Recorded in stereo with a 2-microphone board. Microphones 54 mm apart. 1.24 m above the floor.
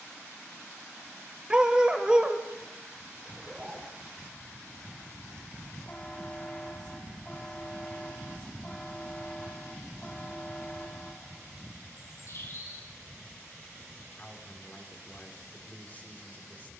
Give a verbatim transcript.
How unlike it was the blue sea in the distance.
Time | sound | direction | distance
1.5 | a dog barking | 15° right (ahead or behind) | 1.9 m
3.2 | a zipper | 15° right (ahead or behind) | 4.5 m
5.9 | a buzzer | 25° left (ahead or behind) | 4 m
12.0 | a bird | 65° left (ahead or behind) | 7.5 m
14.2 | a man speaking | 35° left (ahead or behind) | 4.5 m